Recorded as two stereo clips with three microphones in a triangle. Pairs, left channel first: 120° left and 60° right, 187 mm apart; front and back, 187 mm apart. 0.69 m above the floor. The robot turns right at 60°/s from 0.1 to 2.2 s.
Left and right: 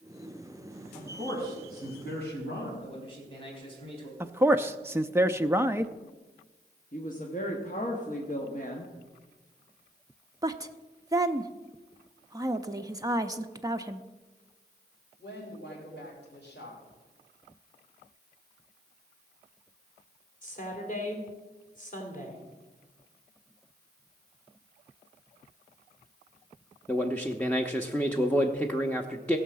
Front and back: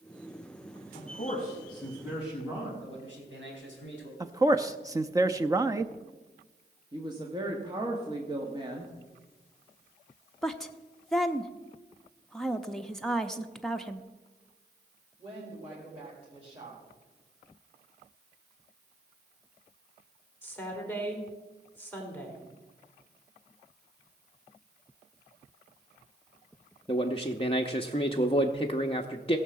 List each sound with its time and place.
0.9 s a man speaking: 35° left, 4.5 m; by 2.7 s 110° left, 4.5 m
2.8 s a man speaking: 175° right, 4 m
4.2 s a man speaking: 125° right, 0.6 m
6.9 s a woman speaking: 125° left, 1.5 m
10.4 s a woman speaking: 85° right, 0.6 m
15.2 s a woman speaking: 110° left, 4.5 m
20.4 s a woman speaking: 80° left, 3 m
26.9 s a man speaking: 45° left, 0.7 m